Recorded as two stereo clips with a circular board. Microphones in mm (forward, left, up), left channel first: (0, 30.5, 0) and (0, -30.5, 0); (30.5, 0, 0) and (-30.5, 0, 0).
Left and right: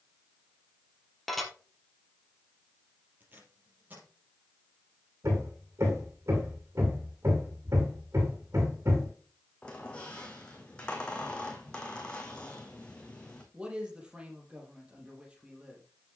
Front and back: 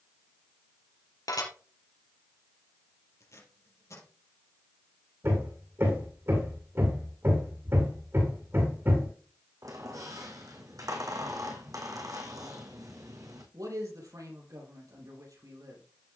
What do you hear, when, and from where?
1.3 s dishes clattering: straight ahead, 3.5 m
3.2 s tape being pulled: 30° right, 4 m
5.2 s hammering: 130° right, 6 m
9.6 s a squeak: 160° left, 3 m
13.5 s a man speaking: 165° right, 5 m